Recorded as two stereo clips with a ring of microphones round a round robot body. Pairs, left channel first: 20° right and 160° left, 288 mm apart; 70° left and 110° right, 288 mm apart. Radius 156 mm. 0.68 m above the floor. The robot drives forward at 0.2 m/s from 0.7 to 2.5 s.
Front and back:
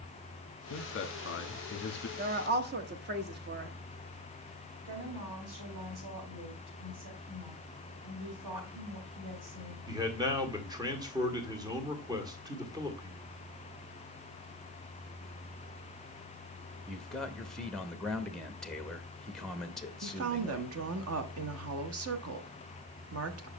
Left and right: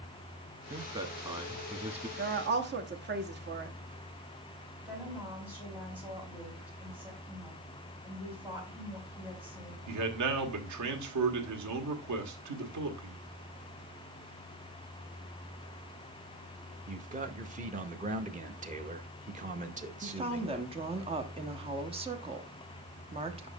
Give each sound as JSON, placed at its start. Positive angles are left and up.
{"t": 0.7, "sound": "a man speaking", "azimuth_deg": -40, "distance_m": 1.5}
{"t": 2.2, "sound": "a woman speaking", "azimuth_deg": -155, "distance_m": 1.3}
{"t": 4.8, "sound": "a woman speaking", "azimuth_deg": 165, "distance_m": 4.5}
{"t": 9.9, "sound": "a man speaking", "azimuth_deg": -125, "distance_m": 1.7}
{"t": 16.9, "sound": "a man speaking", "azimuth_deg": -110, "distance_m": 0.9}
{"t": 20.0, "sound": "a woman speaking", "azimuth_deg": 180, "distance_m": 1.2}